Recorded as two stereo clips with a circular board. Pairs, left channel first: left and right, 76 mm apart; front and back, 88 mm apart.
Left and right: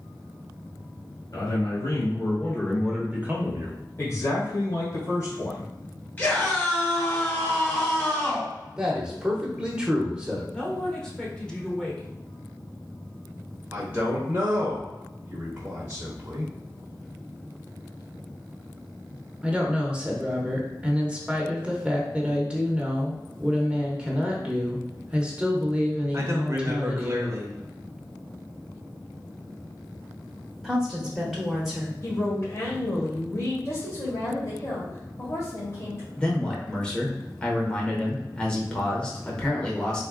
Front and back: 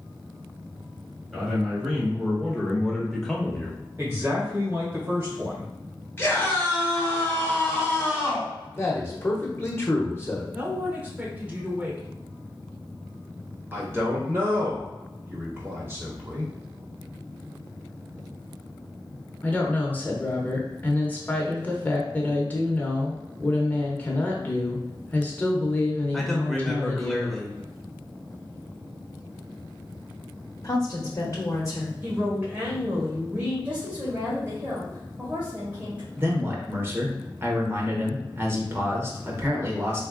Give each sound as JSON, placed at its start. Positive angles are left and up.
{"t": 1.3, "sound": "a man speaking", "azimuth_deg": 100, "distance_m": 1.5}
{"t": 4.0, "sound": "a man speaking", "azimuth_deg": 125, "distance_m": 1.7}
{"t": 6.2, "sound": "a scream", "azimuth_deg": 40, "distance_m": 1.6}
{"t": 8.8, "sound": "a man speaking", "azimuth_deg": -20, "distance_m": 1.0}
{"t": 10.5, "sound": "a man speaking", "azimuth_deg": 155, "distance_m": 1.0}
{"t": 13.7, "sound": "a man speaking", "azimuth_deg": -135, "distance_m": 0.9}
{"t": 19.4, "sound": "a woman speaking", "azimuth_deg": -35, "distance_m": 0.9}
{"t": 26.1, "sound": "a man speaking", "azimuth_deg": -85, "distance_m": 0.9}
{"t": 30.6, "sound": "a woman speaking", "azimuth_deg": 0, "distance_m": 0.9}
{"t": 32.0, "sound": "a woman speaking", "azimuth_deg": 115, "distance_m": 1.7}
{"t": 33.6, "sound": "a woman speaking", "azimuth_deg": 115, "distance_m": 1.7}
{"t": 36.2, "sound": "a man speaking", "azimuth_deg": 155, "distance_m": 0.9}